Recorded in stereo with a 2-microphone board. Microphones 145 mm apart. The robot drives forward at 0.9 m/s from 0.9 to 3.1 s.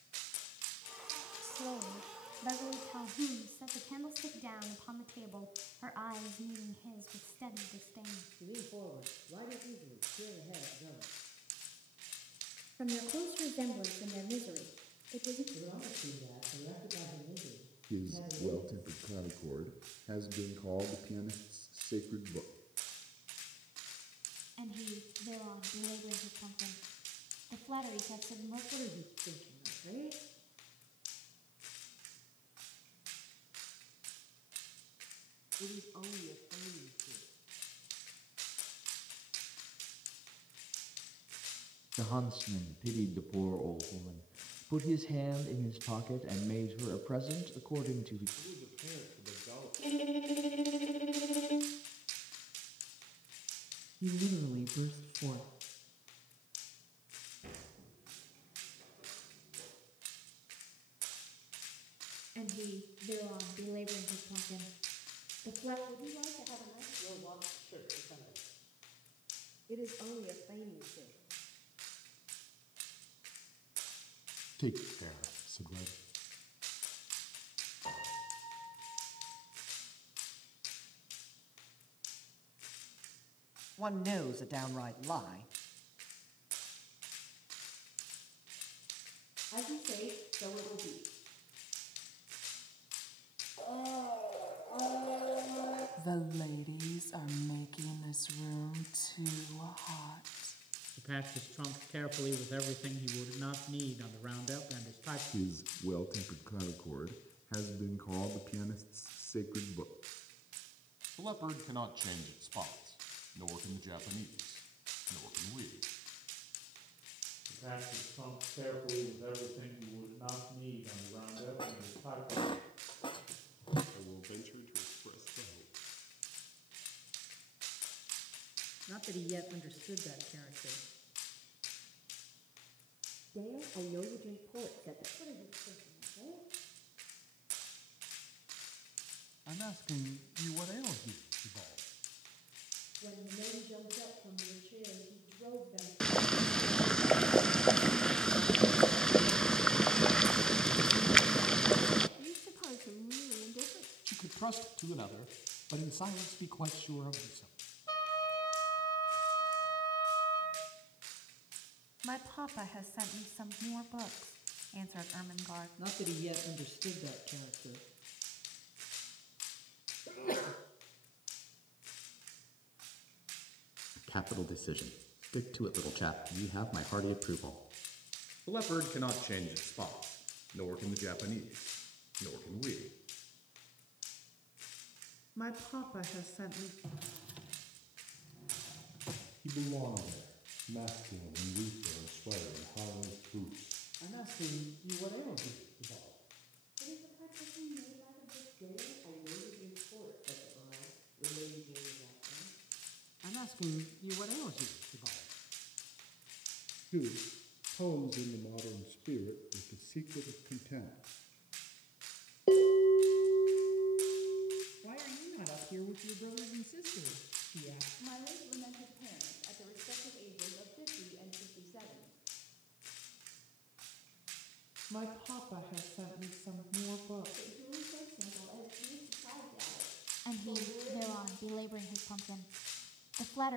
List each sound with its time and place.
1.4 s a woman speaking: 20° right (ahead or behind), 1.5 m; by 8.3 s 15° right (ahead or behind), 2 m
8.4 s a man speaking: 30° right (ahead or behind), 3.5 m
12.8 s a woman speaking: 15° right (ahead or behind), 4.5 m
15.5 s a man speaking: 60° right (ahead or behind), 6.5 m
17.9 s a man speaking: 35° right (ahead or behind), 3 m
24.6 s a woman speaking: 45° right (ahead or behind), 1.9 m
28.7 s a woman speaking: 60° right (ahead or behind), 2.5 m
35.6 s a woman speaking: 30° right (ahead or behind), 2 m
42.0 s a man speaking: 10° right (ahead or behind), 1.6 m
48.4 s a man speaking: 65° right (ahead or behind), 5 m
49.8 s a violin: 60° left (ahead or behind), 0.9 m
54.0 s a woman speaking: 50° right (ahead or behind), 1.9 m
57.4 s a sliding door: 80° right, 9.5 m
62.4 s a woman speaking: 65° right (ahead or behind), 4 m
65.9 s a woman speaking: 35° left (ahead or behind), 9.5 m
69.7 s a woman speaking: 20° right (ahead or behind), 5.5 m
74.6 s a man speaking: 35° left (ahead or behind), 1.4 m
77.8 s a piano: 40° left (ahead or behind), 7.5 m
83.8 s a man speaking: 5° left (ahead or behind), 1.6 m
89.5 s a woman speaking: 25° left (ahead or behind), 6.5 m
93.6 s a blender: 40° left (ahead or behind), 4 m
96.0 s a woman speaking: 30° left (ahead or behind), 1.4 m
101.0 s a man speaking: 5° right (ahead or behind), 3 m
105.3 s a man speaking: 15° left (ahead or behind), 2 m
111.2 s a man speaking: 30° right (ahead or behind), 1.7 m
117.5 s a man speaking: 20° right (ahead or behind), 10 m
121.4 s a squeak: 35° left (ahead or behind), 1.5 m
123.9 s a man speaking: 55° left (ahead or behind), 2.5 m
128.9 s a man speaking: centre (ahead or behind), 3.5 m
133.3 s a woman speaking: 25° right (ahead or behind), 3 m
135.2 s a woman speaking: 20° right (ahead or behind), 3.5 m
139.5 s a man speaking: 20° left (ahead or behind), 1.0 m
143.0 s a woman speaking: 80° right, 8 m
146.0 s boiling: 5° left (ahead or behind), 0.7 m
152.2 s a woman speaking: 15° left (ahead or behind), 1.9 m
154.1 s a man speaking: 35° left (ahead or behind), 1.8 m
157.9 s a trumpet: 25° left (ahead or behind), 3.5 m
162.0 s a woman speaking: 15° right (ahead or behind), 1.6 m
165.8 s a man speaking: 50° right (ahead or behind), 2.5 m
170.1 s a sneeze: 75° left (ahead or behind), 4 m
174.0 s a man speaking: 35° left (ahead or behind), 2 m
178.5 s a man speaking: 20° left (ahead or behind), 3 m
185.4 s a woman speaking: 20° left (ahead or behind), 3 m
186.8 s a drawer: 10° right (ahead or behind), 3.5 m
189.4 s a man speaking: 45° right (ahead or behind), 4 m
194.0 s a man speaking: 30° left (ahead or behind), 5.5 m
196.8 s a woman speaking: 55° right (ahead or behind), 8 m
198.6 s a woman speaking: 20° right (ahead or behind), 8.5 m
203.2 s a man speaking: 35° left (ahead or behind), 1.8 m
206.9 s a man speaking: 65° left (ahead or behind), 3 m
212.5 s a bell: 70° left (ahead or behind), 3.5 m
214.8 s a woman speaking: 70° left (ahead or behind), 4 m
218.0 s a woman speaking: 25° left (ahead or behind), 8 m
224.9 s a woman speaking: 40° right (ahead or behind), 7.5 m
227.4 s a woman speaking: 55° right (ahead or behind), 8 m
230.2 s a woman speaking: 30° left (ahead or behind), 1.2 m